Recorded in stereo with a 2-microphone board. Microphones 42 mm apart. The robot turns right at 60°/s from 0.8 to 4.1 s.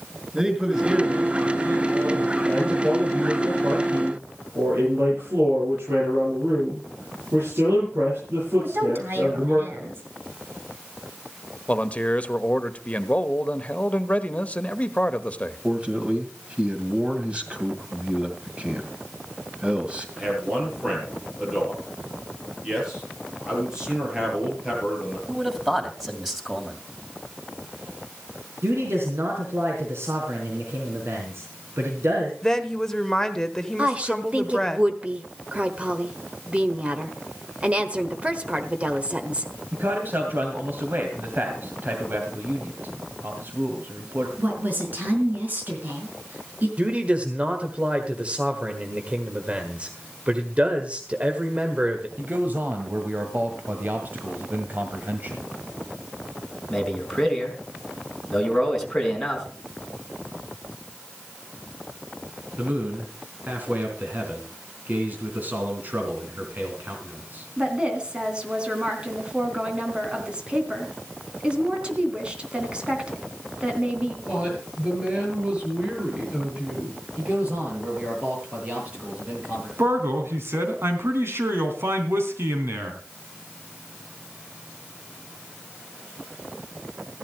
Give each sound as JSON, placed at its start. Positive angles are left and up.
{"t": 0.3, "sound": "a man speaking", "azimuth_deg": -165, "distance_m": 6.0}
{"t": 2.4, "sound": "a man speaking", "azimuth_deg": -155, "distance_m": 10.0}
{"t": 8.6, "sound": "a woman speaking", "side_deg": -60, "distance_m": 4.0}
{"t": 11.7, "sound": "a man speaking", "side_deg": 30, "distance_m": 1.1}
{"t": 15.6, "sound": "a man speaking", "side_deg": -30, "distance_m": 2.5}
{"t": 20.2, "sound": "a man speaking", "side_deg": -15, "distance_m": 8.0}
{"t": 25.3, "sound": "a man speaking", "side_deg": -10, "distance_m": 2.5}
{"t": 28.6, "sound": "a man speaking", "side_deg": -75, "distance_m": 3.5}
{"t": 32.4, "sound": "a woman speaking", "side_deg": 15, "distance_m": 1.2}
{"t": 33.8, "sound": "a woman speaking", "side_deg": -30, "distance_m": 1.2}
{"t": 39.7, "sound": "a man speaking", "side_deg": -55, "distance_m": 3.0}
{"t": 44.4, "sound": "a woman speaking", "side_deg": -45, "distance_m": 4.5}
{"t": 46.8, "sound": "a man speaking", "side_deg": -30, "distance_m": 1.6}
{"t": 52.2, "sound": "a man speaking", "side_deg": -40, "distance_m": 1.5}
{"t": 56.7, "sound": "a man speaking", "side_deg": 10, "distance_m": 4.0}
{"t": 62.5, "sound": "a man speaking", "side_deg": -40, "distance_m": 3.0}
{"t": 67.6, "sound": "a woman speaking", "side_deg": -20, "distance_m": 3.0}
{"t": 74.2, "sound": "a woman speaking", "side_deg": -20, "distance_m": 8.5}
{"t": 77.2, "sound": "a man speaking", "side_deg": -30, "distance_m": 8.0}
{"t": 79.8, "sound": "a man speaking", "side_deg": -70, "distance_m": 3.5}